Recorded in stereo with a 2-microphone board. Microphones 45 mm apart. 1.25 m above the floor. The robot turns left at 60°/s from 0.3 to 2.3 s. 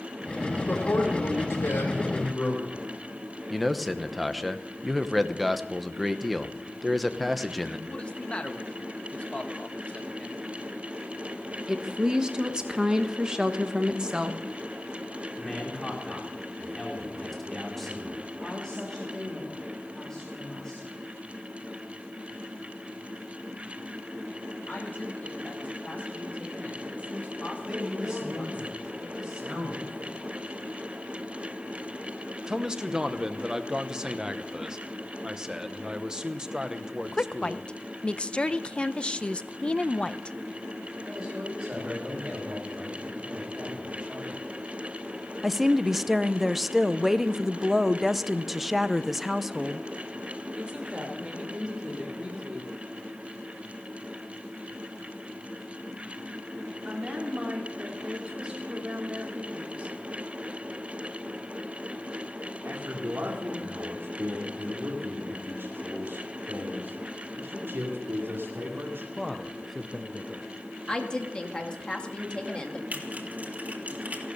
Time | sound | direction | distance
0.5 | a man speaking | 145° left | 5 m
3.5 | a man speaking | centre (ahead or behind) | 1.0 m
7.9 | a man speaking | 25° left (ahead or behind) | 1.4 m
11.7 | a woman speaking | 15° right (ahead or behind) | 1.3 m
15.4 | a man speaking | 5° left (ahead or behind) | 3 m
18.4 | a woman speaking | 15° left (ahead or behind) | 3 m
24.7 | a woman speaking | 40° left (ahead or behind) | 7.5 m
27.7 | a man speaking | 15° right (ahead or behind) | 7.5 m
32.5 | a man speaking | 15° right (ahead or behind) | 1.0 m
37.1 | a woman speaking | 25° left (ahead or behind) | 0.6 m
41.0 | a man speaking | 15° right (ahead or behind) | 8 m
45.4 | a woman speaking | 10° right (ahead or behind) | 0.6 m
50.6 | a woman speaking | 20° right (ahead or behind) | 4 m
56.9 | a woman speaking | 25° right (ahead or behind) | 2.5 m
62.6 | a man speaking | 55° right (ahead or behind) | 2.5 m
69.2 | a man speaking | 5° left (ahead or behind) | 0.9 m
70.9 | a woman speaking | 25° left (ahead or behind) | 1.9 m
72.9 | typing on a keyboard | 40° right (ahead or behind) | 1.9 m